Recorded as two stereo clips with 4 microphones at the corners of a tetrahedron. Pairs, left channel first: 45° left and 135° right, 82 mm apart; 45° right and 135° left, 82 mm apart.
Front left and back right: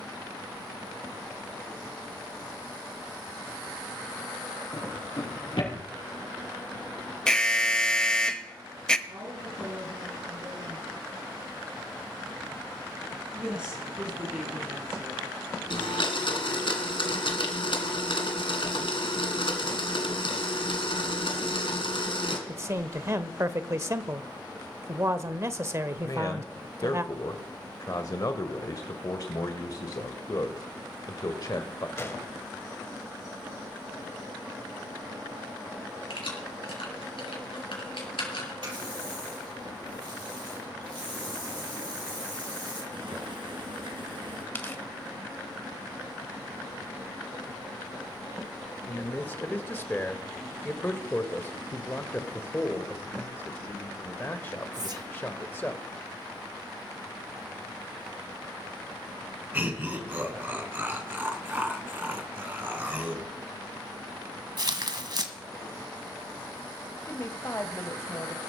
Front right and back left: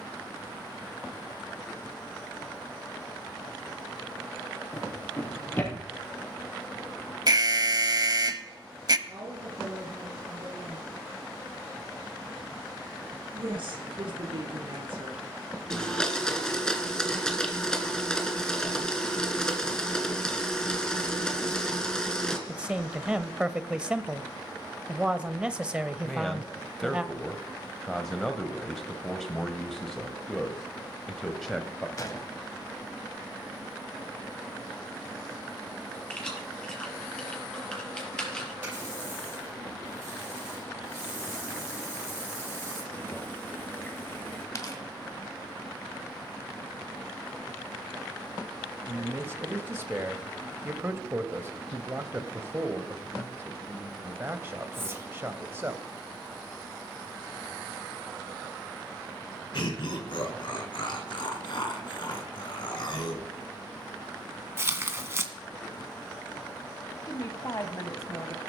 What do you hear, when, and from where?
4.7 s a drawer: 20° left, 5.5 m
7.3 s an alarm: 125° left, 0.9 m
9.1 s a woman speaking: 175° right, 4.5 m
13.3 s a woman speaking: 145° left, 5 m
15.7 s a blender: 35° left, 2 m
22.5 s a man speaking: 160° right, 1.0 m
26.0 s a man speaking: 40° left, 1.4 m
32.0 s a gunshot: 10° right, 1.2 m
36.1 s keys jangling: 35° left, 5 m
38.6 s a running tap: 165° right, 7.5 m
42.9 s boiling: 110° right, 4 m
44.5 s tearing paper: 15° right, 1.7 m
48.9 s a man speaking: 95° left, 1.6 m
54.7 s whispering: 165° right, 2 m
59.5 s laughter: 70° right, 3.5 m
64.6 s tearing paper: 170° right, 1.6 m
67.0 s a woman speaking: 5° right, 1.5 m